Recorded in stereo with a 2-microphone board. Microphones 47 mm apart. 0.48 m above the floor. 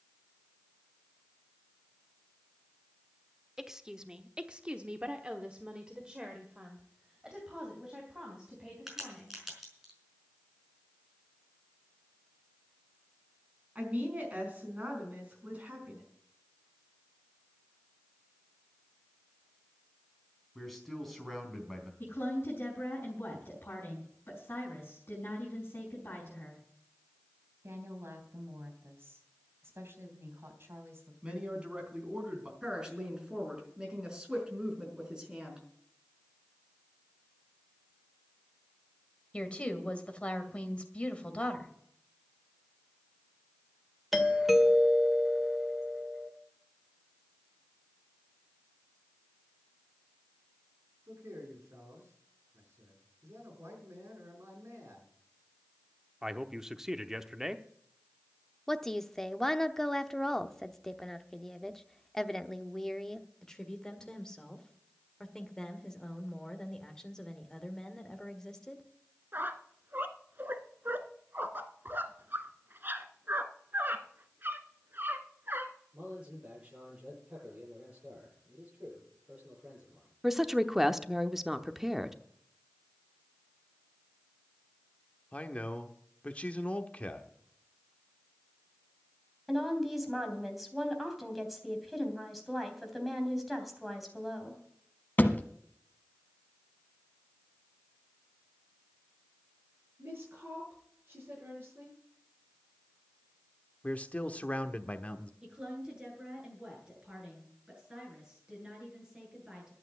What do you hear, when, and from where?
3.6 s a woman speaking: 10° right (ahead or behind), 1.1 m; by 9.4 s 15° right (ahead or behind), 4 m
8.9 s a crack: 10° right (ahead or behind), 5 m
13.8 s a woman speaking: 35° right (ahead or behind), 5.5 m
20.6 s a man speaking: centre (ahead or behind), 4 m
22.0 s a woman speaking: 40° left (ahead or behind), 4.5 m
27.6 s a woman speaking: 60° right (ahead or behind), 3.5 m
31.2 s a man speaking: 25° right (ahead or behind), 4 m
32.6 s a woman speaking: 15° right (ahead or behind), 4.5 m
39.3 s a woman speaking: 25° left (ahead or behind), 2 m
44.1 s a doorbell: centre (ahead or behind), 1.7 m
51.1 s a man speaking: 65° right (ahead or behind), 6 m
56.2 s a man speaking: 10° right (ahead or behind), 0.7 m
58.7 s a woman speaking: 10° left (ahead or behind), 0.7 m
63.4 s a woman speaking: 15° left (ahead or behind), 1.9 m
69.3 s a squeak: 50° right (ahead or behind), 1.2 m
75.9 s a man speaking: 25° right (ahead or behind), 9.5 m
80.2 s a woman speaking: 5° right (ahead or behind), 0.7 m
85.3 s a man speaking: 30° left (ahead or behind), 1.1 m
89.5 s a woman speaking: centre (ahead or behind), 3 m
95.2 s a thud: 40° left (ahead or behind), 0.9 m
100.0 s a woman speaking: 50° right (ahead or behind), 7.5 m
103.8 s a man speaking: 30° left (ahead or behind), 1.0 m
105.4 s a woman speaking: 20° right (ahead or behind), 7.5 m